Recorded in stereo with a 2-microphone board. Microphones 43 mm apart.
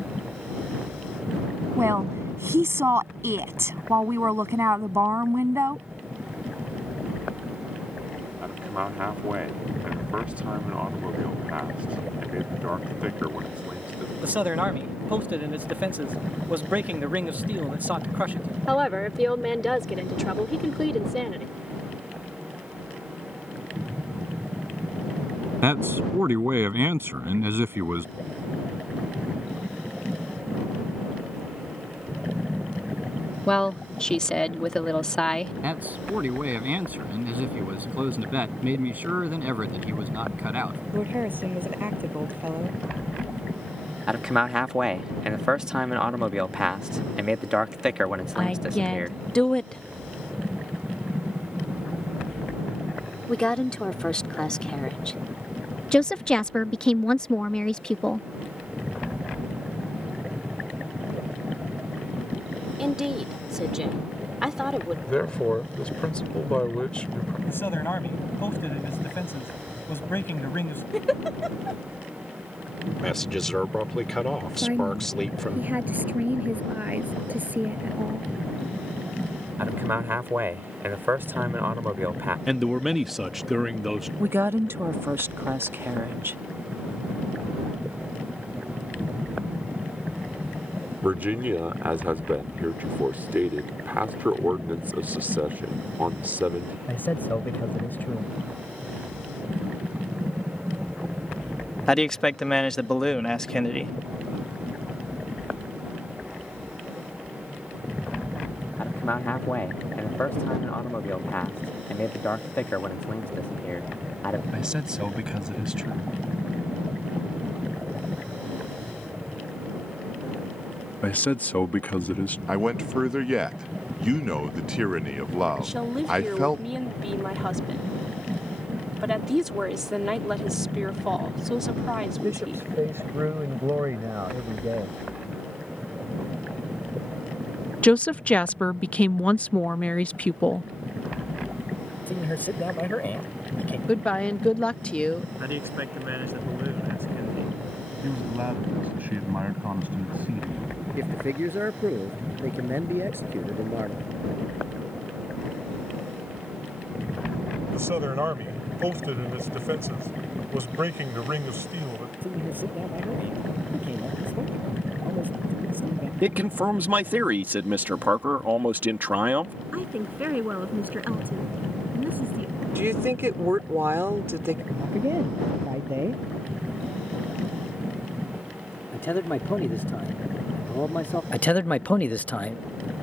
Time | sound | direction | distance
1.8 | a woman speaking | 85° right | ?
8.4 | a man speaking | 35° right (ahead or behind) | ?
14.2 | a man speaking | 40° right (ahead or behind) | ?
18.7 | a woman speaking | 5° right (ahead or behind) | ?
25.6 | a man speaking | 65° right (ahead or behind) | ?
33.5 | a woman speaking | 20° left (ahead or behind) | ?
35.6 | a man speaking | 45° right (ahead or behind) | ?
40.9 | a woman speaking | 50° right (ahead or behind) | ?
44.1 | a man speaking | 15° right (ahead or behind) | ?
48.4 | a woman speaking | 20° left (ahead or behind) | ?
53.3 | a woman speaking | 20° left (ahead or behind) | ?
55.9 | a woman speaking | 20° left (ahead or behind) | ?
62.8 | a woman speaking | 15° right (ahead or behind) | ?
65.1 | a man speaking | 25° left (ahead or behind) | ?
67.5 | a man speaking | 60° left (ahead or behind) | ?
70.9 | a giggle | 5° left (ahead or behind) | ?
73.0 | a man speaking | 10° left (ahead or behind) | ?
74.6 | a woman speaking | 40° right (ahead or behind) | ?
79.6 | a man speaking | 55° right (ahead or behind) | ?
82.5 | a man speaking | 5° right (ahead or behind) | ?
84.2 | a woman speaking | 60° right (ahead or behind) | ?
91.0 | a man speaking | 45° right (ahead or behind) | ?
96.9 | a man speaking | 45° left (ahead or behind) | ?
101.9 | a man speaking | 15° left (ahead or behind) | ?
108.8 | a man speaking | 55° left (ahead or behind) | ?
114.5 | a man speaking | 20° right (ahead or behind) | ?
121.0 | a man speaking | 40° left (ahead or behind) | ?
122.5 | a man speaking | 20° right (ahead or behind) | ?
125.6 | a woman speaking | 10° right (ahead or behind) | ?
132.2 | a man speaking | 80° right | ?
137.8 | a woman speaking | 35° left (ahead or behind) | ?
142.1 | a man speaking | 45° left (ahead or behind) | ?
143.9 | a woman speaking | 25° left (ahead or behind) | ?
145.4 | a man speaking | 60° right (ahead or behind) | ?
148.0 | a man speaking | 40° right (ahead or behind) | ?
150.9 | a man speaking | 60° right (ahead or behind) | ?
157.7 | a man speaking | 80° right | ?
162.2 | a man speaking | 45° right (ahead or behind) | ?
166.2 | a man speaking | 45° right (ahead or behind) | ?
169.7 | a woman speaking | 45° right (ahead or behind) | ?
172.8 | a woman speaking | 65° right (ahead or behind) | ?
174.7 | a man speaking | 85° right | ?
178.9 | a man speaking | 60° left (ahead or behind) | ?
181.3 | a man speaking | 35° left (ahead or behind) | ?